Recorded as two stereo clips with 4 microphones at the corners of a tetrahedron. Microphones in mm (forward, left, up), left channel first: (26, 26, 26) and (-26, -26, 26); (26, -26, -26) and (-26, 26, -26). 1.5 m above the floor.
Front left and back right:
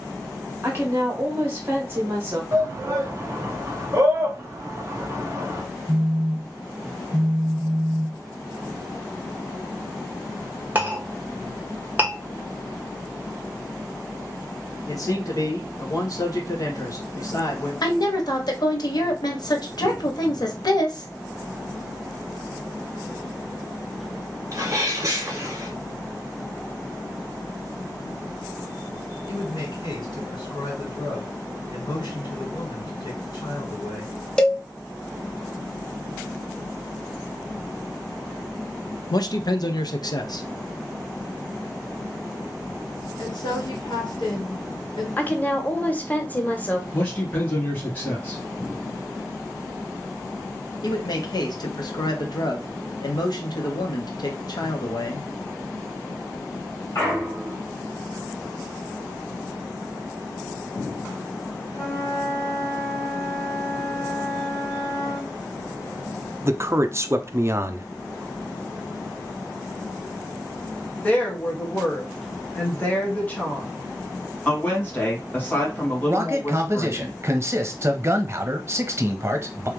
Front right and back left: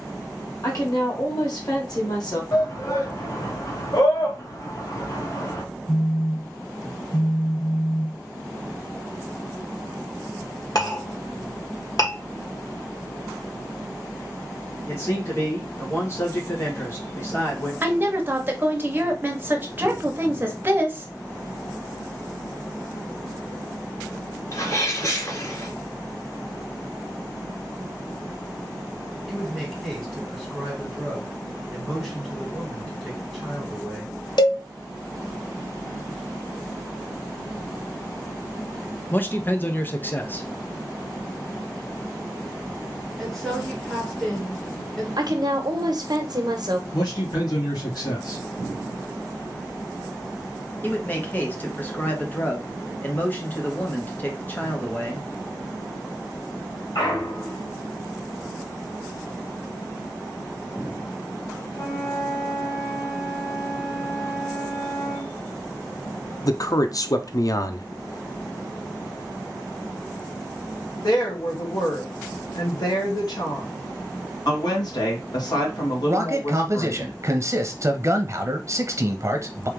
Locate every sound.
0.6 s a woman speaking: 75° right, 1.7 m
2.5 s a shout: 85° right, 1.6 m
5.9 s a phone buzzing: 100° right, 1.2 m
10.8 s a clink: 70° right, 1.3 m
14.9 s a man speaking: 5° left, 1.5 m
17.8 s a woman speaking: 70° left, 1.1 m
24.5 s a sneeze: 90° right, 1.9 m
29.3 s a man speaking: 40° left, 2.5 m
34.4 s a cowbell: 35° right, 0.8 m
39.1 s a man speaking: 20° left, 0.7 m
43.2 s a woman speaking: 40° left, 2.5 m
45.2 s a woman speaking: 115° left, 0.9 m
46.9 s a man speaking: 20° right, 1.9 m
50.8 s a man speaking: 20° left, 1.3 m
57.0 s a clunk: 5° right, 2.5 m
61.7 s a flute: 20° right, 2.5 m
66.5 s a man speaking: 80° right, 0.6 m
71.0 s a woman speaking: 25° right, 1.7 m
74.5 s a woman speaking: 20° right, 2.0 m
76.1 s a man speaking: 175° left, 0.7 m